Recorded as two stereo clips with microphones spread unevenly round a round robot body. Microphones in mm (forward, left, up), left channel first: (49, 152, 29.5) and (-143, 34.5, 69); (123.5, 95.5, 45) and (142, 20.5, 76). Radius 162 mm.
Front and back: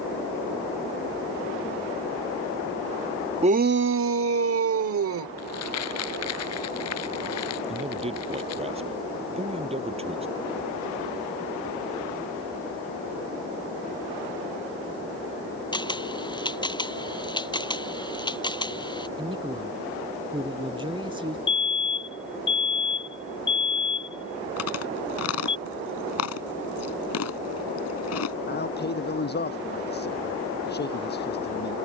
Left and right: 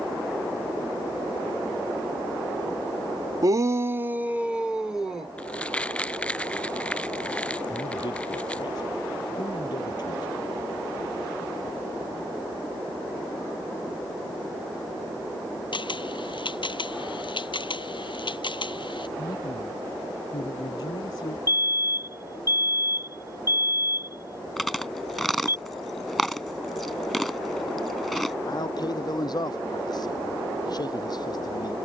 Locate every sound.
3.4 s a shout: 100° right; by 5.3 s 170° right
5.4 s crumpling: 30° left
7.7 s a man speaking: 150° left
15.7 s a camera shutter: 100° left
19.2 s a man speaking: 145° left
21.5 s a fire alarm: 65° left
24.6 s chewing: 15° left
28.4 s a man speaking: 75° left